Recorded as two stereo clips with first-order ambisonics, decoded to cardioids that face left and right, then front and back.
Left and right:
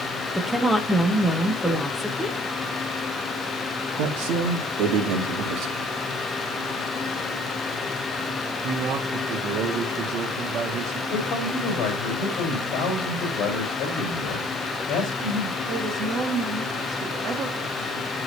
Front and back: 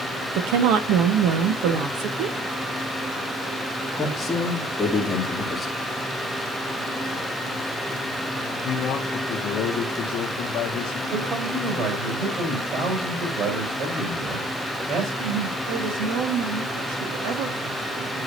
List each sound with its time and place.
0.3 s a woman speaking: straight behind, 1.1 m
4.0 s a man speaking: 85° right, 2.5 m
8.6 s a man speaking: 55° right, 1.7 m
11.1 s a man speaking: 135° left, 4.5 m
15.7 s a woman speaking: 155° right, 1.3 m